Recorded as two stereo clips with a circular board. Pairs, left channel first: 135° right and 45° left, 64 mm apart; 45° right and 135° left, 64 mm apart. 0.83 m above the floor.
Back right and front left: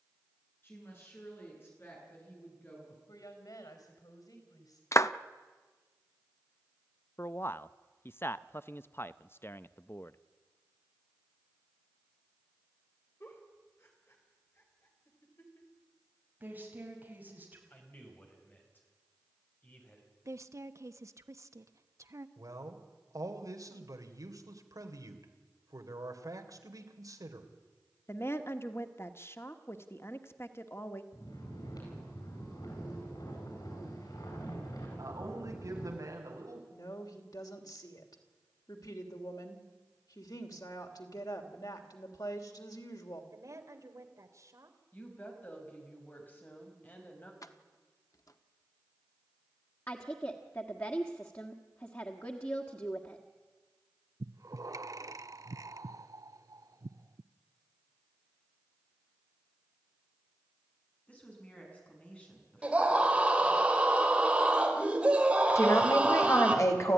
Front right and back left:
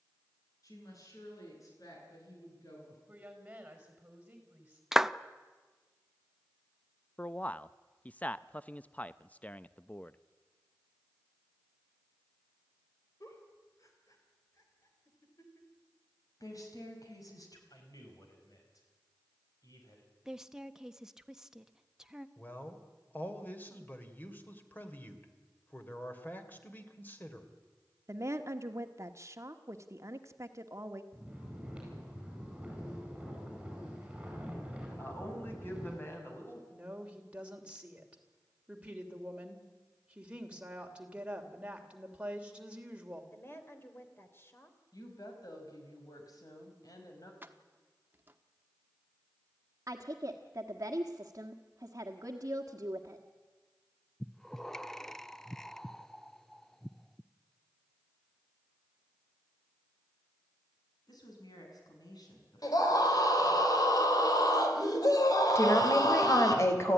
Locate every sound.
0.6 s a woman speaking: 80° right, 9 m
3.1 s a woman speaking: 155° right, 5 m
4.9 s a clap: 145° right, 0.6 m
7.2 s a man speaking: 105° right, 0.5 m
13.2 s a giggle: 80° right, 4 m
16.4 s a woman speaking: 15° right, 5.5 m
17.7 s a man speaking: 70° right, 5.5 m
20.2 s a woman speaking: 55° left, 1.2 m
22.4 s a man speaking: 15° left, 3 m
28.1 s a woman speaking: 175° left, 1.4 m
31.1 s snoring: 150° right, 9 m
35.0 s a man speaking: 10° left, 6 m
36.7 s a woman speaking: 155° right, 3 m
43.3 s a woman speaking: 10° left, 3 m
44.9 s a woman speaking: 70° right, 5.5 m
47.4 s keys jangling: 165° right, 1.1 m
49.9 s a woman speaking: 175° left, 1.6 m
54.2 s breathing: 35° left, 0.5 m
61.1 s a woman speaking: 65° right, 6.5 m
62.6 s a scream: 25° right, 4 m
65.5 s a woman speaking: 90° right, 3.5 m